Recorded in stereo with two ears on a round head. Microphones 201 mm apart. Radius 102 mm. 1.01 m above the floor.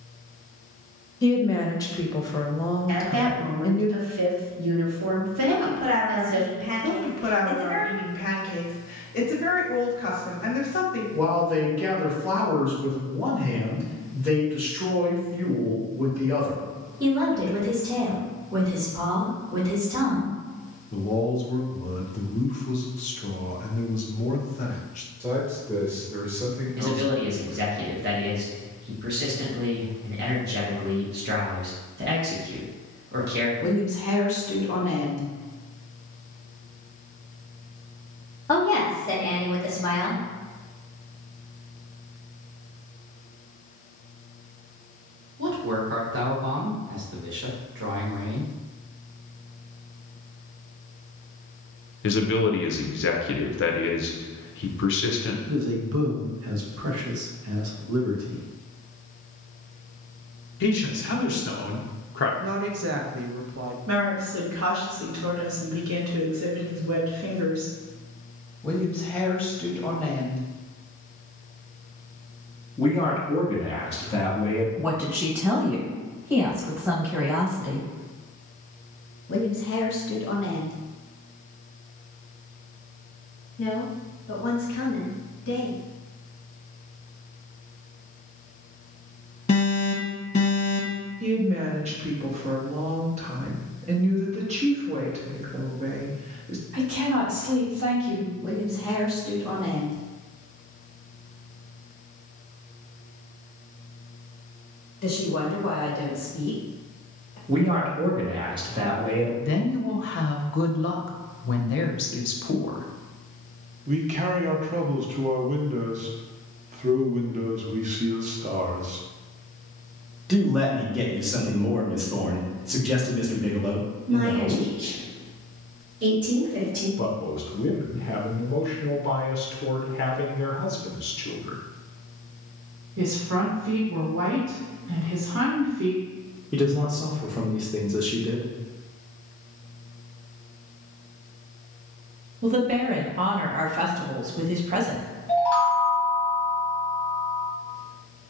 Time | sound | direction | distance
1.2 | a woman speaking | 15° left (ahead or behind) | 0.6 m
2.9 | a woman speaking | 75° right (ahead or behind) | 1.2 m
5.5 | a woman speaking | 35° right (ahead or behind) | 1.1 m
6.8 | a woman speaking | 40° left (ahead or behind) | 1.0 m
11.1 | a man speaking | 10° right (ahead or behind) | 1.8 m
17.0 | a woman speaking | 15° right (ahead or behind) | 1.9 m
20.9 | a man speaking | 35° left (ahead or behind) | 0.7 m
25.2 | a man speaking | 10° right (ahead or behind) | 1.0 m
26.8 | a man speaking | 45° right (ahead or behind) | 1.2 m
33.6 | a woman speaking | 35° left (ahead or behind) | 0.9 m
38.5 | a woman speaking | 15° left (ahead or behind) | 1.2 m
45.4 | a man speaking | 55° right (ahead or behind) | 1.0 m
52.0 | a man speaking | 55° left (ahead or behind) | 0.6 m
55.5 | a man speaking | 65° right (ahead or behind) | 0.8 m
60.6 | a man speaking | 50° left (ahead or behind) | 0.7 m
62.4 | a woman speaking | 55° right (ahead or behind) | 0.6 m
63.9 | a woman speaking | 65° right (ahead or behind) | 1.2 m
68.6 | a woman speaking | 5° left (ahead or behind) | 0.8 m
72.8 | a man speaking | 15° left (ahead or behind) | 1.0 m
74.8 | a woman speaking | 10° right (ahead or behind) | 1.1 m
79.3 | a woman speaking | 55° left (ahead or behind) | 0.9 m
83.6 | a woman speaking | 50° left (ahead or behind) | 1.5 m
89.5 | an alarm | 30° left (ahead or behind) | 1.4 m
91.2 | a woman speaking | 30° right (ahead or behind) | 0.8 m
96.7 | a woman speaking | 55° right (ahead or behind) | 2.0 m
98.4 | a woman speaking | 5° right (ahead or behind) | 1.3 m
105.0 | a woman speaking | 45° left (ahead or behind) | 1.4 m
107.5 | a man speaking | 20° right (ahead or behind) | 0.8 m
109.4 | a woman speaking | 55° left (ahead or behind) | 0.6 m
113.9 | a man speaking | 35° right (ahead or behind) | 0.6 m
120.3 | a man speaking | centre (ahead or behind) | 0.9 m
124.1 | a woman speaking | 50° right (ahead or behind) | 1.9 m
127.0 | a man speaking | 50° left (ahead or behind) | 0.7 m
133.0 | a woman speaking | 65° right (ahead or behind) | 1.0 m
136.5 | a man speaking | centre (ahead or behind) | 0.6 m
142.4 | a woman speaking | 35° right (ahead or behind) | 0.6 m
145.3 | a chime | 10° left (ahead or behind) | 0.9 m